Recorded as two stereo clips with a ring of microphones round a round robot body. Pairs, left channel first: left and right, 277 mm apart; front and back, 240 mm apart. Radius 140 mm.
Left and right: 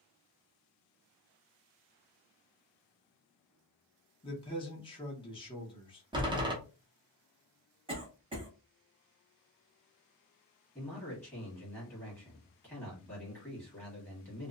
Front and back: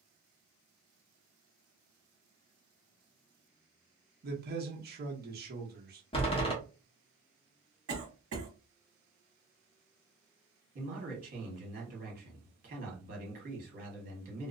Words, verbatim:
The peasant shrugged his shoulders. A moderate change in that direction cannot but increase rather than diminish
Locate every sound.
4.2 s a man speaking: 155° left, 0.8 m
6.1 s a door slam: 35° right, 0.7 m
7.9 s a cough: 155° right, 1.1 m
10.8 s a man speaking: 170° left, 1.5 m